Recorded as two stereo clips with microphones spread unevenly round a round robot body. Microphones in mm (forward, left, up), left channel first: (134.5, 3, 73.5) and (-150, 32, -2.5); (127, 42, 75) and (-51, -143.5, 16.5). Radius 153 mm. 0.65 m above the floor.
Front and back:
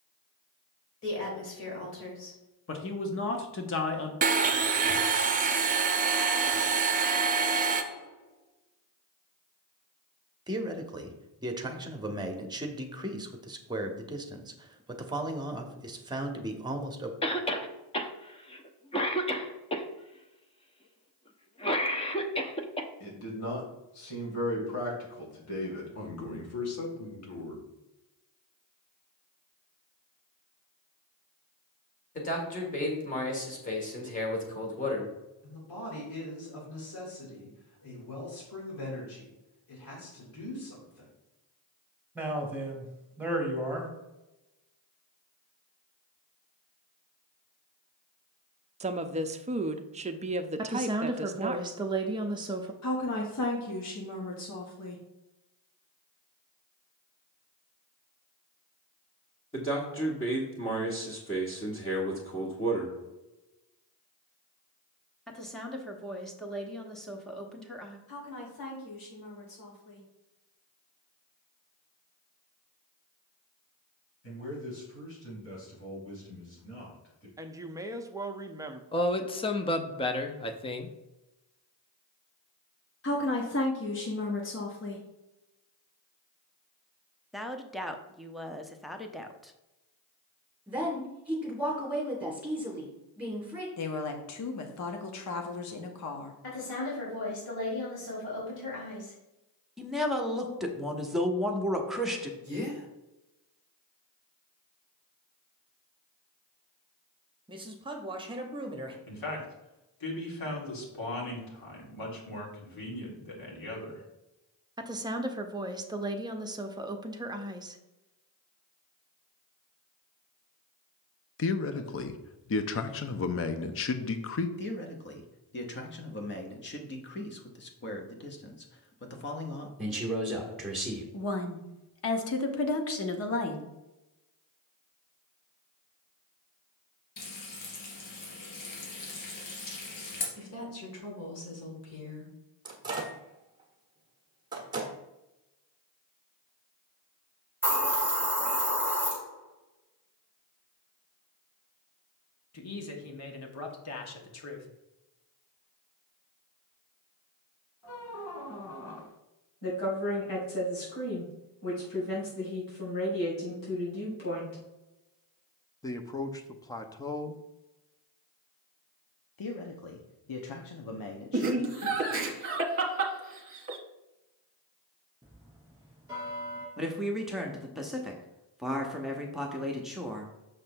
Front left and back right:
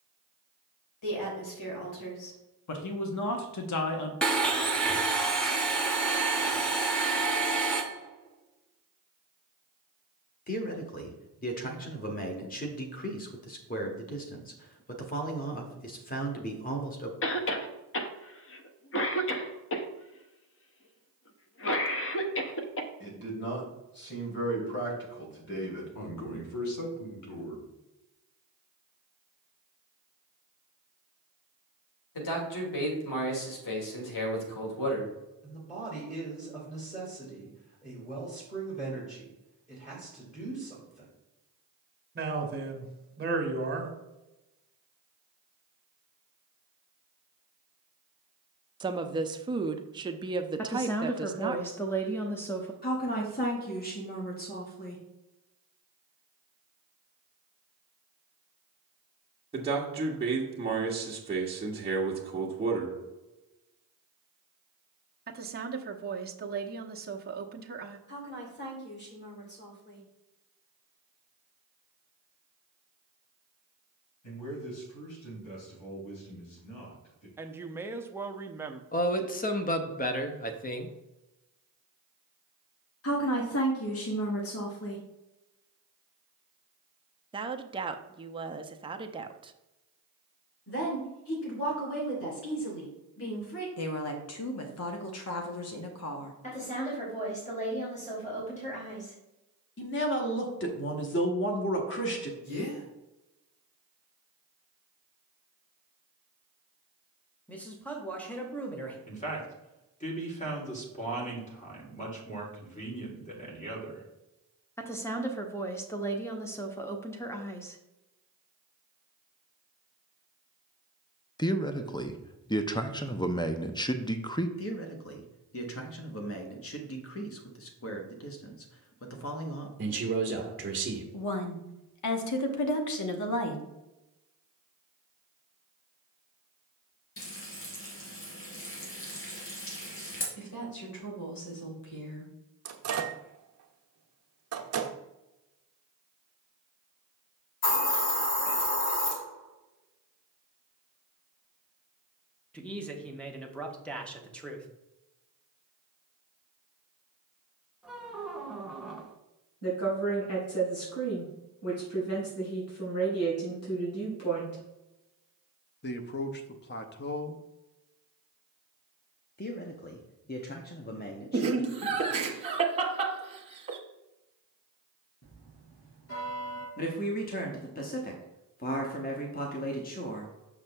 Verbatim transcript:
But he was not to die un- Theoretically, the attraction of a magnet should decrease with the square of the distance, but the falling off is found to be almost a It did not seem very practical to David on going for a second tour. The doctor bathed Marius' face and hair with cold water. And the body is, of necessity, a wellspring of energy. It has to do something. Now then, there you are. Some of this food should be of the At type the sound that of does her not... voice, the lady on the sofa... How can I thank you, she murmured softly. The doctor bathed Marius' face and hair with cold water. At the sound of her voice, the lady on the sofa opened her eyes. How can I thank you, she murmured softly. And where this first and best of all wisdom is not... And you may as well remember... Oh, it's some bub better, I think. How can I thank you, she murmured softly. Without a doubt, you was, without a doubt. Then he could walk away with us easily, being free. They were like two methodical travelers in a car. At the sound of her voice, the lady on the sofa opened her eyes. He never looked at one as though one were a Christian. Yeah. Missus Pugwash had a broom in her hand. In fact, Gibby found the spawning time much more convenient than any other. At the sound of her voice, the lady on the sofa opened her eyes. Theoretically, the attraction of a magnet should decrease. Theoretically, the attraction of a magnet should decrease with the square of the distance, but the falling off. Then she rose up to receive. One. As to the production of the light. If that's your trouble, says old Pierre. To ease it, he made an abrupt dash at the truth. The covering acts as a screen, which prevents the heat from radiating to the dew point. They approach the plateau. Theoretically, the attraction of a magnet should... But if we return to the Pacific, far from every populated shore,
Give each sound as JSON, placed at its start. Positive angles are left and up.
{"t": 1.0, "sound": "a woman speaking", "azimuth_deg": 45, "distance_m": 2.5}
{"t": 2.7, "sound": "a man speaking", "azimuth_deg": 45, "distance_m": 0.9}
{"t": 4.2, "sound": "a blender", "azimuth_deg": 145, "distance_m": 0.8}
{"t": 10.5, "sound": "a man speaking", "azimuth_deg": 110, "distance_m": 1.0}
{"t": 17.2, "sound": "a cough", "azimuth_deg": 75, "distance_m": 0.9}
{"t": 23.0, "sound": "a man speaking", "azimuth_deg": 0, "distance_m": 3.0}
{"t": 25.9, "sound": "a man speaking", "azimuth_deg": 35, "distance_m": 1.9}
{"t": 32.1, "sound": "a man speaking", "azimuth_deg": 60, "distance_m": 2.0}
{"t": 35.4, "sound": "a man speaking", "azimuth_deg": -20, "distance_m": 3.5}
{"t": 42.1, "sound": "a man speaking", "azimuth_deg": -115, "distance_m": 1.7}
{"t": 48.8, "sound": "a woman speaking", "azimuth_deg": -175, "distance_m": 0.6}
{"t": 50.6, "sound": "a woman speaking", "azimuth_deg": 140, "distance_m": 0.6}
{"t": 52.8, "sound": "a woman speaking", "azimuth_deg": -5, "distance_m": 1.4}
{"t": 59.5, "sound": "a man speaking", "azimuth_deg": -85, "distance_m": 1.4}
{"t": 65.3, "sound": "a woman speaking", "azimuth_deg": -105, "distance_m": 1.1}
{"t": 68.1, "sound": "a woman speaking", "azimuth_deg": -5, "distance_m": 3.0}
{"t": 74.2, "sound": "a man speaking", "azimuth_deg": 45, "distance_m": 3.5}
{"t": 77.4, "sound": "a woman speaking", "azimuth_deg": -170, "distance_m": 0.7}
{"t": 78.9, "sound": "a man speaking", "azimuth_deg": 80, "distance_m": 0.7}
{"t": 83.0, "sound": "a woman speaking", "azimuth_deg": 40, "distance_m": 1.1}
{"t": 87.3, "sound": "a woman speaking", "azimuth_deg": -125, "distance_m": 0.7}
{"t": 90.7, "sound": "a woman speaking", "azimuth_deg": 95, "distance_m": 2.5}
{"t": 93.8, "sound": "a woman speaking", "azimuth_deg": 25, "distance_m": 1.0}
{"t": 96.4, "sound": "a woman speaking", "azimuth_deg": -20, "distance_m": 2.5}
{"t": 99.8, "sound": "a woman speaking", "azimuth_deg": 95, "distance_m": 1.1}
{"t": 102.4, "sound": "a man speaking", "azimuth_deg": 75, "distance_m": 3.0}
{"t": 107.5, "sound": "a man speaking", "azimuth_deg": 145, "distance_m": 1.0}
{"t": 109.1, "sound": "a man speaking", "azimuth_deg": -20, "distance_m": 2.5}
{"t": 114.8, "sound": "a woman speaking", "azimuth_deg": 140, "distance_m": 0.8}
{"t": 121.4, "sound": "a man speaking", "azimuth_deg": -35, "distance_m": 0.7}
{"t": 124.6, "sound": "a man speaking", "azimuth_deg": 45, "distance_m": 1.1}
{"t": 129.8, "sound": "a man speaking", "azimuth_deg": -105, "distance_m": 1.4}
{"t": 131.1, "sound": "a woman speaking", "azimuth_deg": 40, "distance_m": 1.2}
{"t": 137.2, "sound": "frying", "azimuth_deg": 10, "distance_m": 2.5}
{"t": 140.4, "sound": "a woman speaking", "azimuth_deg": 35, "distance_m": 3.0}
{"t": 142.7, "sound": "a microwave", "azimuth_deg": -115, "distance_m": 1.2}
{"t": 147.6, "sound": "a hiss", "azimuth_deg": 80, "distance_m": 3.0}
{"t": 152.5, "sound": "a man speaking", "azimuth_deg": -45, "distance_m": 1.3}
{"t": 157.8, "sound": "a squeak", "azimuth_deg": -40, "distance_m": 1.1}
{"t": 159.6, "sound": "a woman speaking", "azimuth_deg": 15, "distance_m": 4.0}
{"t": 165.8, "sound": "a man speaking", "azimuth_deg": 85, "distance_m": 0.6}
{"t": 169.4, "sound": "a man speaking", "azimuth_deg": -10, "distance_m": 0.9}
{"t": 171.3, "sound": "laughter", "azimuth_deg": 180, "distance_m": 1.2}
{"t": 175.2, "sound": "a bell", "azimuth_deg": 90, "distance_m": 3.5}
{"t": 176.8, "sound": "a man speaking", "azimuth_deg": 105, "distance_m": 0.9}